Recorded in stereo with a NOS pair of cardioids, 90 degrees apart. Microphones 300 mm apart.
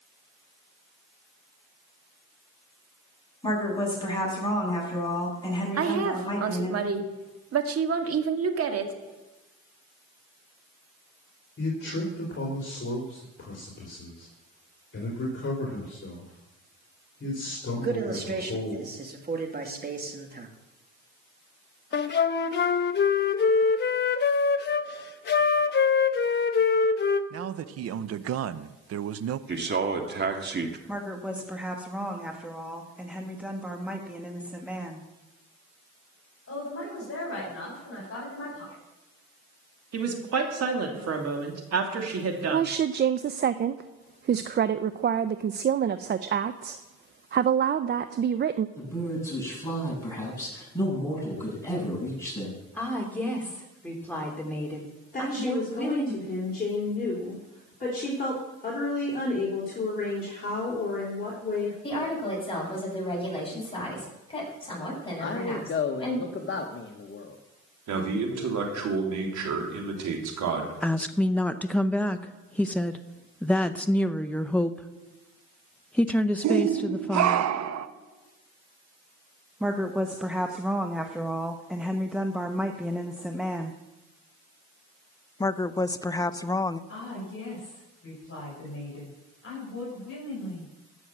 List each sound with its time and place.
3.4 s a woman speaking: 15° left, 7 m
5.8 s a woman speaking: 50° right, 1.9 m
11.6 s a man speaking: 40° left, 3.5 m
17.8 s a man speaking: 30° right, 2.5 m
21.9 s a flute: 35° left, 0.9 m
27.3 s a man speaking: 55° right, 0.7 m
29.5 s a man speaking: 35° right, 2 m
30.9 s a woman speaking: 5° right, 2.0 m
36.5 s a woman speaking: 45° left, 5 m
39.9 s a woman speaking: 55° right, 2.5 m
42.5 s a woman speaking: 35° right, 0.5 m
48.8 s a man speaking: 10° left, 8.5 m
52.8 s a woman speaking: 5° left, 3.5 m
55.1 s a woman speaking: 30° left, 3.5 m
61.8 s a woman speaking: 15° left, 7 m
65.2 s a man speaking: 40° left, 1.3 m
67.9 s a man speaking: 70° right, 3.5 m
70.8 s a woman speaking: 5° left, 0.6 m
76.4 s a shout: 65° right, 0.9 m
79.6 s a woman speaking: 5° right, 1.0 m
85.4 s a woman speaking: 15° left, 0.6 m
86.9 s a woman speaking: 40° left, 5.5 m